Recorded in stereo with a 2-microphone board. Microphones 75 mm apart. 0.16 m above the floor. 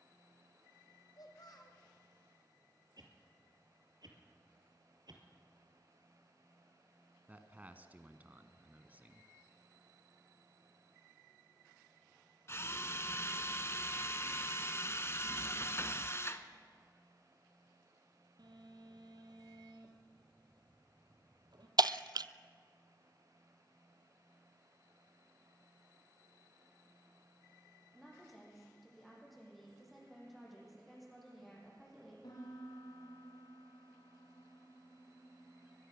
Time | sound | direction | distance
1.2 | a child speaking | 60° left (ahead or behind) | 4 m
3.0 | a whoosh | 70° right (ahead or behind) | 2.5 m
7.3 | a man speaking | 20° right (ahead or behind) | 1.2 m
12.5 | a drill | 40° left (ahead or behind) | 1.0 m
18.4 | a phone buzzing | 70° right (ahead or behind) | 2.5 m
21.8 | breaking glass | 70° right (ahead or behind) | 0.5 m
27.9 | a woman speaking | centre (ahead or behind) | 7 m
32.2 | a piano | 70° left (ahead or behind) | 4.5 m